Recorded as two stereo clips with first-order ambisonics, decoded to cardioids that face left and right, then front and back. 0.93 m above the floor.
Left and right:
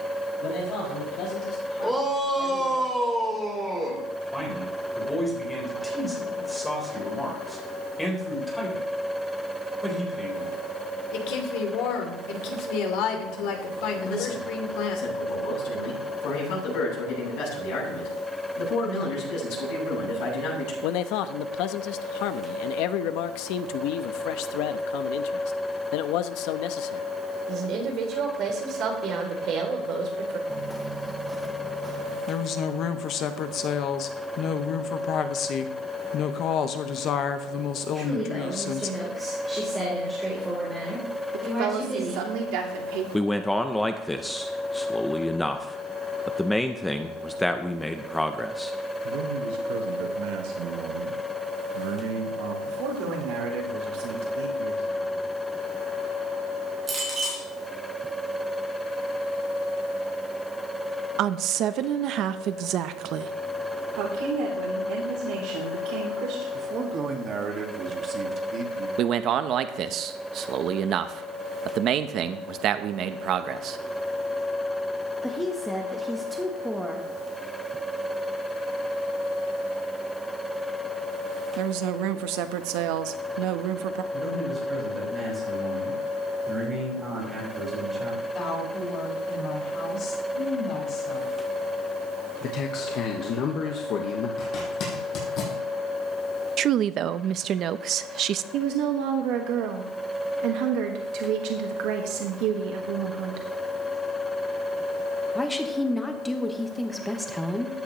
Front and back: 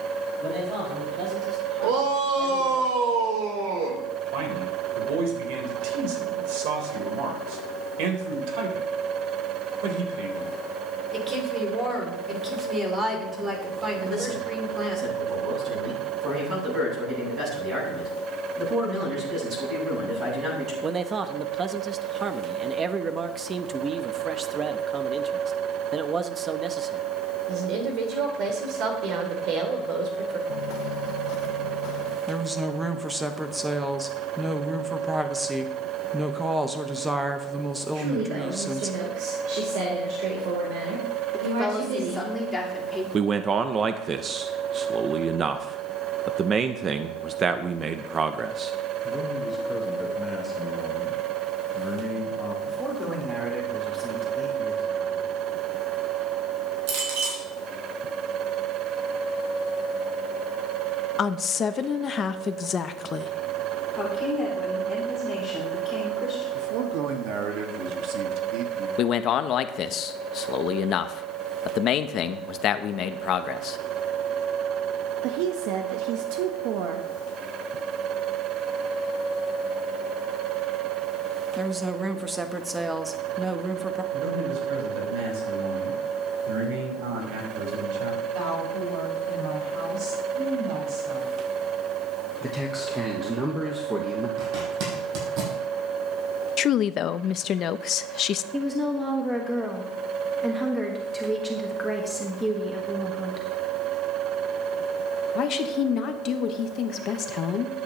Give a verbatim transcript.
When they found him, doesn't this... Oh! Finally, the boys began to tease him with saucy remarks, and through typing. But he paid them. It keeps me warm. It keeps me alive until I can find the supreme plan. Said Popo sternly, for he felt the birds were getting the best of the argument. The poor milliner's business will be ruined if I do not reach... When they thought in the pleasantest harmony, and every remark seemed to weave a fresh thread of common interest, then it wasn't so necessary. Does an individual place himself beyond the pale of those preferred? There was no room for separate sales, no room for privacy, no cause or desire for the most elementary of sense. She said in a straightforward manner. You fell asleep suddenly deaf and paid. We went on like this, slowly enough, but the main thing was that we made progress. The woman was present at Mass in the morning, and remained off. The foregoing narrative was received eight years. On seven and a half exactly. How King Edwin and his nation became Christian. The foregoing narrative was received eight years. We went on like this, slowly enough, but the main thing was that we made progress. But he said that he's too poor. There was no room for separate sales, no room for... Nobody was present at Mass in the morning, and remained on afterwards in the chapel. Thou who art in my house, in thyself. The text ends Numbers forty-one. Truly, though, Mister Noakes, she... He was no longer a girl, and hungered to reach into the grace and beauty of womanhood. Why should he not do what he thinks best, Helen?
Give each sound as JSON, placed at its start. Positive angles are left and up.
{"t": 0.4, "sound": "a man speaking", "azimuth_deg": 135, "distance_m": 6.5}
{"t": 1.8, "sound": "a shout", "azimuth_deg": 175, "distance_m": 3.5}
{"t": 4.3, "sound": "a man speaking", "azimuth_deg": 175, "distance_m": 3.0}
{"t": 11.1, "sound": "a woman speaking", "azimuth_deg": 110, "distance_m": 2.5}
{"t": 14.0, "sound": "a man speaking", "azimuth_deg": 120, "distance_m": 8.0}
{"t": 20.8, "sound": "a man speaking", "azimuth_deg": 110, "distance_m": 0.7}
{"t": 27.5, "sound": "a woman speaking", "azimuth_deg": -135, "distance_m": 3.0}
{"t": 30.5, "sound": "footsteps", "azimuth_deg": 20, "distance_m": 2.0}
{"t": 32.3, "sound": "a woman speaking", "azimuth_deg": 100, "distance_m": 0.9}
{"t": 37.9, "sound": "a woman speaking", "azimuth_deg": -175, "distance_m": 3.0}
{"t": 41.3, "sound": "a woman speaking", "azimuth_deg": -85, "distance_m": 2.5}
{"t": 43.1, "sound": "a man speaking", "azimuth_deg": 170, "distance_m": 0.5}
{"t": 49.0, "sound": "a man speaking", "azimuth_deg": -85, "distance_m": 2.5}
{"t": 52.6, "sound": "a man speaking", "azimuth_deg": -105, "distance_m": 3.5}
{"t": 56.9, "sound": "a clink", "azimuth_deg": -165, "distance_m": 5.0}
{"t": 61.2, "sound": "a woman speaking", "azimuth_deg": -60, "distance_m": 0.6}
{"t": 64.0, "sound": "a woman speaking", "azimuth_deg": -85, "distance_m": 3.0}
{"t": 66.5, "sound": "a man speaking", "azimuth_deg": -150, "distance_m": 1.6}
{"t": 69.0, "sound": "a man speaking", "azimuth_deg": -45, "distance_m": 0.7}
{"t": 75.2, "sound": "a woman speaking", "azimuth_deg": 180, "distance_m": 1.0}
{"t": 81.6, "sound": "a woman speaking", "azimuth_deg": -100, "distance_m": 0.8}
{"t": 84.1, "sound": "a man speaking", "azimuth_deg": -170, "distance_m": 5.0}
{"t": 88.3, "sound": "a woman speaking", "azimuth_deg": 145, "distance_m": 5.5}
{"t": 92.4, "sound": "a man speaking", "azimuth_deg": 105, "distance_m": 1.1}
{"t": 94.4, "sound": "a zipper", "azimuth_deg": 140, "distance_m": 5.0}
{"t": 96.6, "sound": "a woman speaking", "azimuth_deg": -45, "distance_m": 0.5}
{"t": 98.5, "sound": "a woman speaking", "azimuth_deg": -95, "distance_m": 1.4}
{"t": 105.3, "sound": "a woman speaking", "azimuth_deg": 10, "distance_m": 1.1}